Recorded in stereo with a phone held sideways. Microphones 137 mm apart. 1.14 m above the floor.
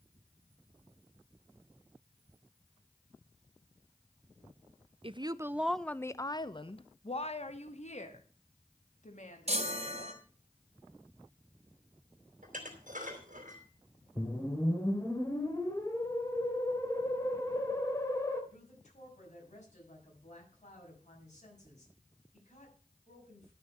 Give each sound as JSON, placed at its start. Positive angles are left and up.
{"t": 5.0, "sound": "a woman speaking", "side_deg": -40, "distance_m": 0.5}
{"t": 9.5, "sound": "a chime", "side_deg": -50, "distance_m": 3.0}
{"t": 12.4, "sound": "dishes clattering", "side_deg": -70, "distance_m": 3.5}
{"t": 14.2, "sound": "a whoosh", "side_deg": 20, "distance_m": 2.0}
{"t": 18.5, "sound": "a woman speaking", "side_deg": 55, "distance_m": 6.5}